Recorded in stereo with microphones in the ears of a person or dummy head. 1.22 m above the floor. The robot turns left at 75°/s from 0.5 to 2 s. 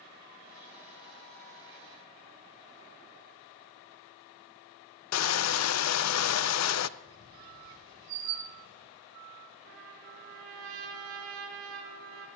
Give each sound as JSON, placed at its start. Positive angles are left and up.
{"t": 5.1, "sound": "crushing", "side_deg": 75, "distance_m": 0.5}
{"t": 7.0, "sound": "a squeak", "side_deg": -75, "distance_m": 3.0}
{"t": 9.7, "sound": "a trumpet", "side_deg": -70, "distance_m": 3.5}